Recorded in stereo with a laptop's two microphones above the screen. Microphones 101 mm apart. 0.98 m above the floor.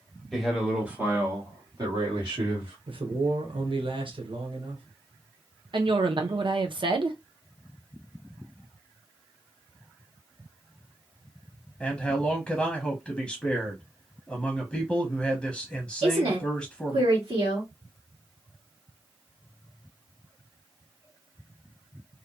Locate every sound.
0.3 s a man speaking: centre (ahead or behind), 1.4 m; by 2.8 s 60° right (ahead or behind), 1.6 m
2.9 s a man speaking: 55° right (ahead or behind), 0.8 m
5.7 s a woman speaking: 55° right (ahead or behind), 0.5 m
11.8 s a man speaking: 10° left (ahead or behind), 0.6 m
16.0 s a woman speaking: 60° right (ahead or behind), 1.5 m